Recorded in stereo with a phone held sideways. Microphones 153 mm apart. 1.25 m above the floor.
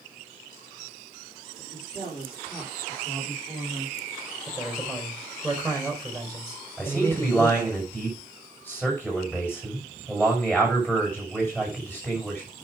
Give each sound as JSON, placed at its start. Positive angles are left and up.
{"t": 1.6, "sound": "a woman speaking", "side_deg": 30, "distance_m": 4.5}
{"t": 4.5, "sound": "a man speaking", "side_deg": 15, "distance_m": 5.5}
{"t": 6.8, "sound": "a man speaking", "side_deg": 10, "distance_m": 6.0}